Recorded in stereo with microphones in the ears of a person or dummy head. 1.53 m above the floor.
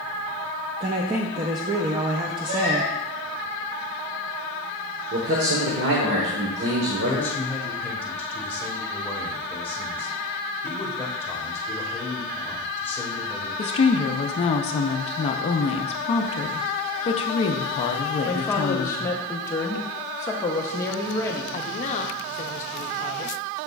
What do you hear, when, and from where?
0.8 s a woman speaking: 30° right (ahead or behind), 0.6 m
2.5 s singing: 40° right (ahead or behind), 1.9 m
5.1 s a man speaking: 60° right (ahead or behind), 1.2 m
7.0 s a man speaking: 10° left (ahead or behind), 1.3 m
13.6 s a woman speaking: 30° left (ahead or behind), 0.6 m
18.2 s a woman speaking: 15° left (ahead or behind), 0.7 m
21.5 s a woman speaking: 35° left (ahead or behind), 0.5 m